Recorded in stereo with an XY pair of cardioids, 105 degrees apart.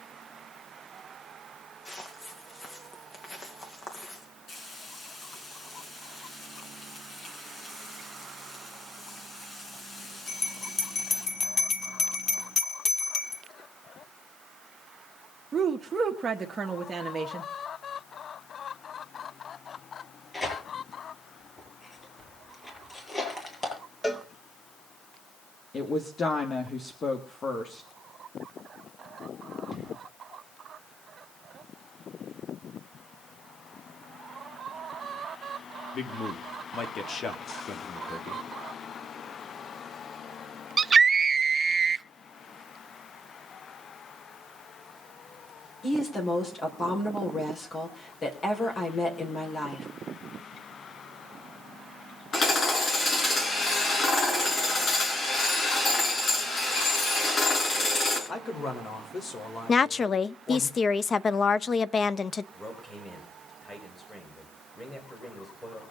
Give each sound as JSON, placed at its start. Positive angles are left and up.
{"t": 1.9, "sound": "footsteps", "azimuth_deg": 30, "distance_m": 4.0}
{"t": 4.5, "sound": "frying", "azimuth_deg": 50, "distance_m": 7.5}
{"t": 10.3, "sound": "a bell", "azimuth_deg": 30, "distance_m": 2.0}
{"t": 15.5, "sound": "a woman speaking", "azimuth_deg": -35, "distance_m": 1.3}
{"t": 20.3, "sound": "tearing paper", "azimuth_deg": 20, "distance_m": 8.5}
{"t": 24.0, "sound": "a cowbell", "azimuth_deg": 20, "distance_m": 1.8}
{"t": 25.7, "sound": "a woman speaking", "azimuth_deg": 40, "distance_m": 1.9}
{"t": 29.7, "sound": "an explosion", "azimuth_deg": 45, "distance_m": 4.5}
{"t": 35.9, "sound": "a man speaking", "azimuth_deg": 55, "distance_m": 2.0}
{"t": 40.8, "sound": "a scream", "azimuth_deg": -35, "distance_m": 0.5}
{"t": 45.8, "sound": "a woman speaking", "azimuth_deg": 40, "distance_m": 5.0}
{"t": 52.3, "sound": "hammering", "azimuth_deg": 45, "distance_m": 6.0}
{"t": 58.3, "sound": "a man speaking", "azimuth_deg": 45, "distance_m": 4.0}
{"t": 59.7, "sound": "a woman speaking", "azimuth_deg": 40, "distance_m": 0.7}
{"t": 62.5, "sound": "a man speaking", "azimuth_deg": 15, "distance_m": 4.5}